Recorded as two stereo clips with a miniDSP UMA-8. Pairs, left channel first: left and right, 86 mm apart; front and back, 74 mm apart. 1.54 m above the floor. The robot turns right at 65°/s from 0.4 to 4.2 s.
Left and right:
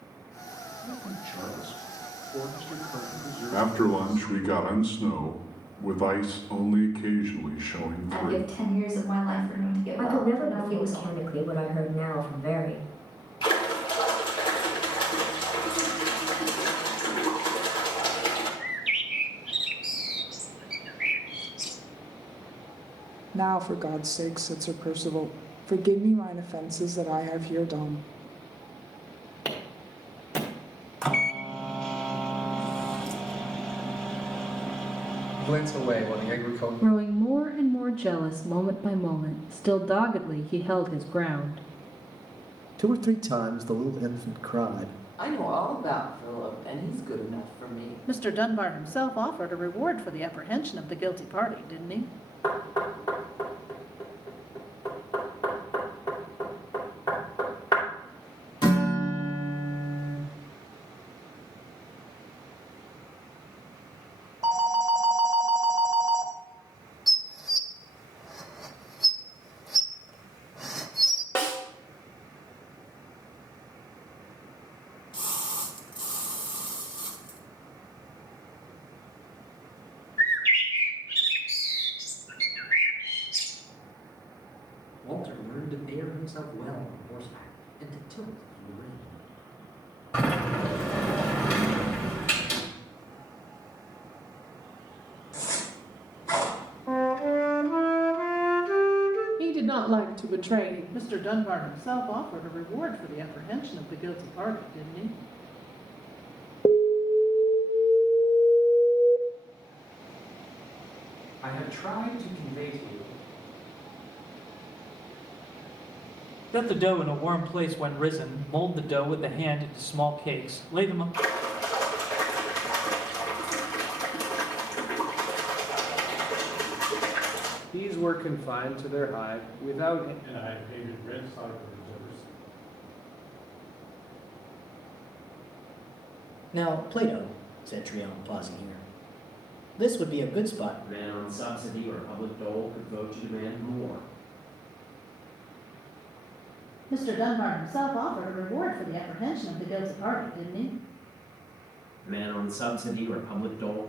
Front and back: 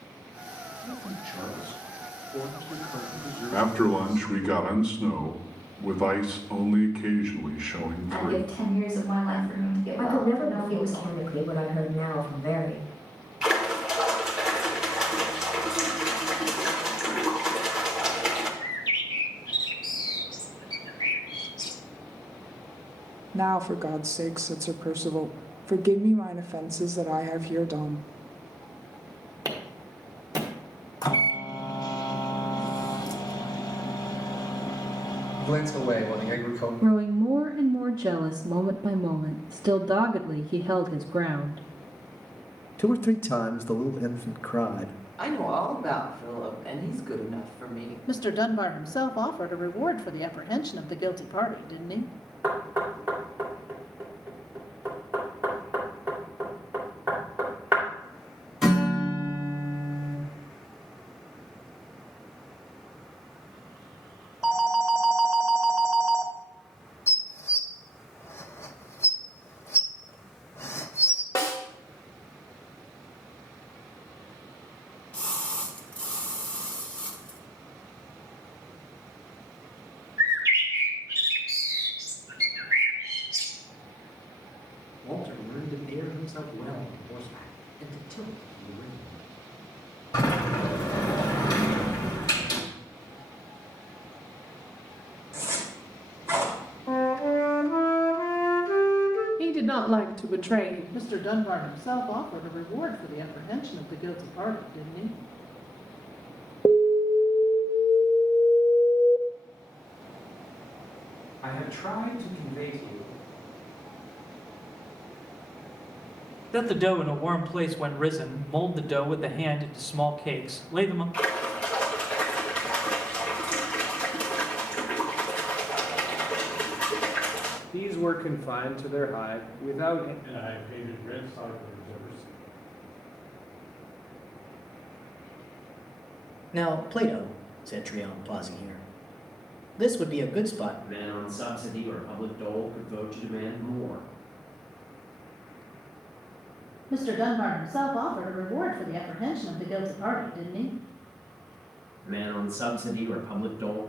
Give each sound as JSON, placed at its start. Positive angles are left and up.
{"t": 0.8, "sound": "a man speaking", "azimuth_deg": -120, "distance_m": 5.0}
{"t": 3.5, "sound": "a man speaking", "azimuth_deg": 60, "distance_m": 1.6}
{"t": 8.1, "sound": "a woman speaking", "azimuth_deg": 70, "distance_m": 4.5}
{"t": 10.0, "sound": "a woman speaking", "azimuth_deg": 45, "distance_m": 4.0}
{"t": 13.4, "sound": "a splash", "azimuth_deg": 100, "distance_m": 1.3}
{"t": 18.6, "sound": "a bird", "azimuth_deg": -5, "distance_m": 0.7}
{"t": 23.3, "sound": "a woman speaking", "azimuth_deg": -135, "distance_m": 0.6}
{"t": 29.4, "sound": "a clap", "azimuth_deg": 145, "distance_m": 1.4}
{"t": 31.0, "sound": "a microwave", "azimuth_deg": 10, "distance_m": 0.7}
{"t": 35.4, "sound": "a man speaking", "azimuth_deg": 35, "distance_m": 2.5}
{"t": 36.8, "sound": "a woman speaking", "azimuth_deg": 165, "distance_m": 0.6}
{"t": 42.8, "sound": "a man speaking", "azimuth_deg": -55, "distance_m": 0.7}
{"t": 45.2, "sound": "a woman speaking", "azimuth_deg": 85, "distance_m": 3.0}
{"t": 48.1, "sound": "a woman speaking", "azimuth_deg": 20, "distance_m": 0.7}
{"t": 52.4, "sound": "knocking", "azimuth_deg": 125, "distance_m": 3.0}
{"t": 58.6, "sound": "a guitar", "azimuth_deg": 90, "distance_m": 3.0}
{"t": 64.4, "sound": "a phone ringing", "azimuth_deg": -95, "distance_m": 1.1}
{"t": 67.1, "sound": "dishes clattering", "azimuth_deg": -5, "distance_m": 0.6}
{"t": 71.3, "sound": "a snare drum", "azimuth_deg": 30, "distance_m": 1.8}
{"t": 75.1, "sound": "a splash", "azimuth_deg": 70, "distance_m": 1.1}
{"t": 80.2, "sound": "a bird", "azimuth_deg": 145, "distance_m": 1.5}
{"t": 85.0, "sound": "a man speaking", "azimuth_deg": 75, "distance_m": 4.0}
{"t": 90.1, "sound": "a sliding door", "azimuth_deg": 25, "distance_m": 1.7}
{"t": 95.3, "sound": "a zipper", "azimuth_deg": 130, "distance_m": 4.0}
{"t": 96.9, "sound": "a flute", "azimuth_deg": 20, "distance_m": 1.4}
{"t": 99.4, "sound": "a woman speaking", "azimuth_deg": -85, "distance_m": 0.7}
{"t": 100.9, "sound": "a woman speaking", "azimuth_deg": 25, "distance_m": 0.9}
{"t": 106.7, "sound": "an alarm", "azimuth_deg": 60, "distance_m": 0.9}
{"t": 111.4, "sound": "a man speaking", "azimuth_deg": 55, "distance_m": 3.5}
{"t": 116.5, "sound": "a man speaking", "azimuth_deg": 90, "distance_m": 1.3}
{"t": 121.1, "sound": "a splash", "azimuth_deg": 70, "distance_m": 1.0}
{"t": 127.7, "sound": "a man speaking", "azimuth_deg": 45, "distance_m": 0.7}
{"t": 130.2, "sound": "a man speaking", "azimuth_deg": 55, "distance_m": 4.0}
{"t": 136.5, "sound": "a man speaking", "azimuth_deg": 85, "distance_m": 1.7}
{"t": 140.8, "sound": "a man speaking", "azimuth_deg": 85, "distance_m": 4.5}
{"t": 146.9, "sound": "a woman speaking", "azimuth_deg": 105, "distance_m": 2.5}
{"t": 152.0, "sound": "a man speaking", "azimuth_deg": 135, "distance_m": 4.5}